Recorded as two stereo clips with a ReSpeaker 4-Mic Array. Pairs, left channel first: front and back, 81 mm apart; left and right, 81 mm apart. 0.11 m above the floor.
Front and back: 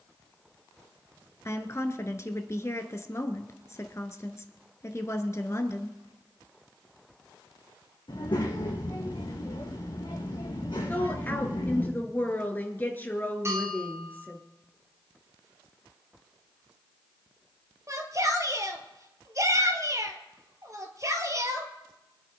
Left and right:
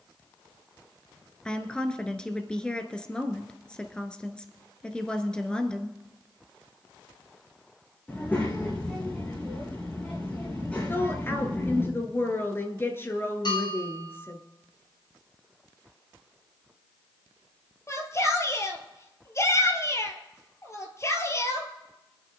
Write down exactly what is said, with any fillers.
"I am confident he would be here at this moment," said Constance, "if he wasn't in London." "Go out into the world and get your own living," said "We'll kill you! Get out of here! We'll kill you!"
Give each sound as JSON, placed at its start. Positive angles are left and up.
{"t": 1.4, "sound": "a woman speaking", "azimuth_deg": 20, "distance_m": 1.3}
{"t": 8.1, "sound": "a child speaking", "azimuth_deg": 20, "distance_m": 4.0}
{"t": 10.9, "sound": "a woman speaking", "azimuth_deg": 50, "distance_m": 1.7}
{"t": 13.4, "sound": "a bell", "azimuth_deg": 125, "distance_m": 5.0}
{"t": 17.9, "sound": "a shout", "azimuth_deg": 140, "distance_m": 2.0}